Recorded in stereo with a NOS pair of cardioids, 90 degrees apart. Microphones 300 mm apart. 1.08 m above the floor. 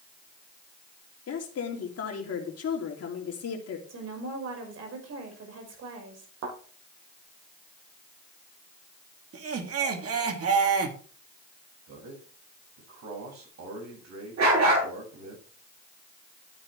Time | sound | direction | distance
1.3 | a woman speaking | 55° left | 3 m
3.9 | a woman speaking | 60° right | 6 m
6.4 | a thud | 65° right | 7 m
9.3 | laughter | 55° right | 2.5 m
11.9 | a man speaking | 70° right | 7 m
14.4 | a dog barking | 65° right | 8.5 m